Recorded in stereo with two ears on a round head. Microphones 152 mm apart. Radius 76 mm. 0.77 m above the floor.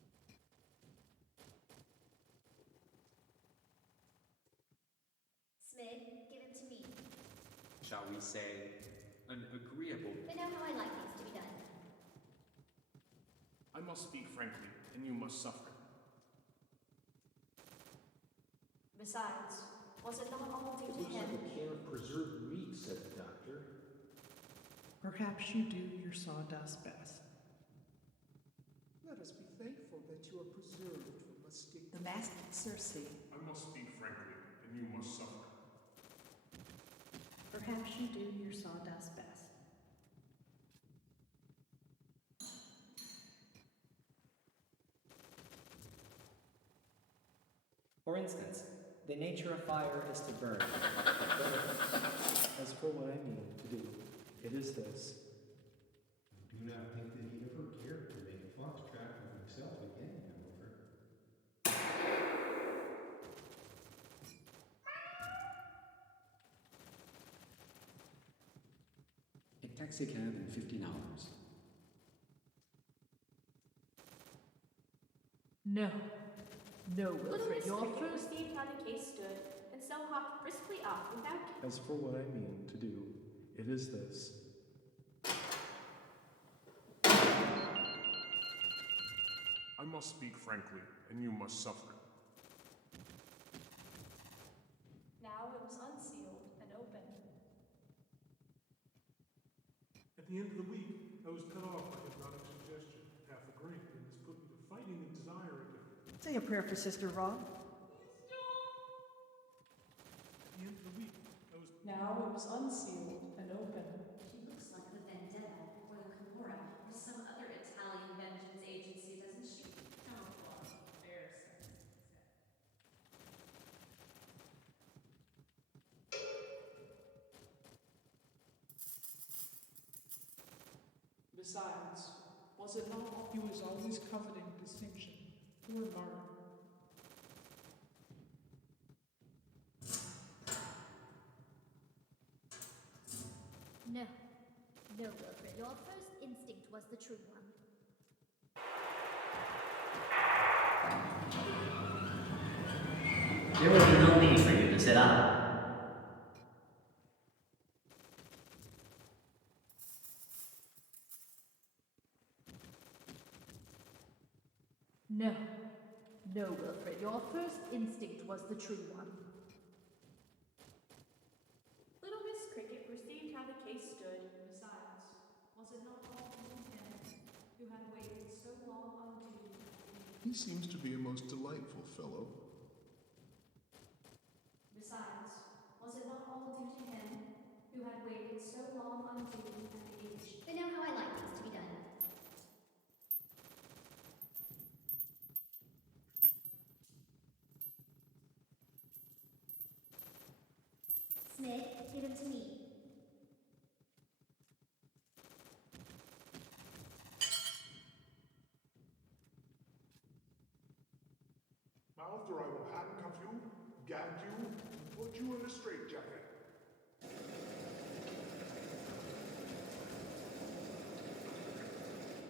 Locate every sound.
5.6 s a woman speaking: 10° left (ahead or behind), 3 m
7.8 s a man speaking: 25° left (ahead or behind), 1.2 m
10.3 s a woman speaking: 5° right (ahead or behind), 3.5 m
13.7 s a man speaking: 30° right (ahead or behind), 1.0 m
18.9 s a woman speaking: 15° left (ahead or behind), 2.5 m
20.9 s a man speaking: 10° left (ahead or behind), 1.3 m
25.0 s a woman speaking: 50° left (ahead or behind), 0.9 m
29.0 s a woman speaking: 20° right (ahead or behind), 1.2 m
31.9 s a woman speaking: 20° left (ahead or behind), 1.2 m
33.3 s a man speaking: 50° left (ahead or behind), 4.5 m
37.5 s a woman speaking: 65° left (ahead or behind), 2.0 m
42.4 s a rattle: 55° right (ahead or behind), 4.5 m
48.1 s a man speaking: 40° right (ahead or behind), 1.0 m
50.6 s breathing: 30° left (ahead or behind), 0.7 m
52.6 s a man speaking: 15° right (ahead or behind), 1.2 m
56.3 s a man speaking: 75° left (ahead or behind), 2 m
61.6 s a gunshot: 50° left (ahead or behind), 4 m
64.8 s a cat meowing: 20° right (ahead or behind), 2.5 m
69.6 s a man speaking: 30° left (ahead or behind), 1.2 m
75.7 s a woman speaking: 5° right (ahead or behind), 0.8 m
77.3 s a woman speaking: 30° right (ahead or behind), 2.5 m
81.6 s a man speaking: 20° left (ahead or behind), 0.9 m
85.2 s a door slam: 25° left (ahead or behind), 1.3 m
87.6 s a ringtone: 25° right (ahead or behind), 0.6 m
89.8 s a man speaking: 20° right (ahead or behind), 0.6 m
95.2 s a woman speaking: 5° left (ahead or behind), 3 m
100.2 s a man speaking: 20° right (ahead or behind), 1.4 m
106.2 s a man speaking: 20° left (ahead or behind), 0.7 m
107.9 s crying: 50° left (ahead or behind), 3.5 m
110.4 s a man speaking: 50° right (ahead or behind), 1.0 m
111.8 s a woman speaking: 25° left (ahead or behind), 4.5 m
114.2 s a woman speaking: 60° left (ahead or behind), 5.5 m
120.0 s a woman speaking: 75° left (ahead or behind), 2.5 m
126.1 s a cowbell: 60° left (ahead or behind), 3.5 m
128.7 s a dropped coin: 30° right (ahead or behind), 1.2 m
131.3 s a woman speaking: 30° right (ahead or behind), 2.5 m
133.3 s a woman speaking: 45° left (ahead or behind), 1.3 m
139.8 s a cupboard door: 30° left (ahead or behind), 2.0 m
143.8 s a woman speaking: 25° right (ahead or behind), 0.9 m
148.6 s an explosion: 80° right, 5.5 m
150.8 s a sliding door: 30° left (ahead or behind), 1.5 m
153.6 s a man speaking: 70° right (ahead or behind), 5.5 m
159.7 s a dropped coin: 30° right (ahead or behind), 3.5 m
165.1 s a woman speaking: 15° right (ahead or behind), 0.9 m
172.0 s a woman speaking: 15° left (ahead or behind), 3 m
174.4 s a woman speaking: 65° right (ahead or behind), 5 m
180.2 s a man speaking: 25° left (ahead or behind), 0.8 m
184.7 s a woman speaking: 20° right (ahead or behind), 5.5 m
190.5 s a woman speaking: 50° left (ahead or behind), 4.5 m
192.0 s a rattle: 20° right (ahead or behind), 0.8 m
196.4 s a rattle: 60° right (ahead or behind), 3 m
201.3 s a woman speaking: 25° right (ahead or behind), 3.5 m
207.2 s dishes clattering: 75° right (ahead or behind), 0.8 m
212.0 s a woman speaking: 5° right (ahead or behind), 2.5 m
217.0 s boiling: 70° right (ahead or behind), 3.5 m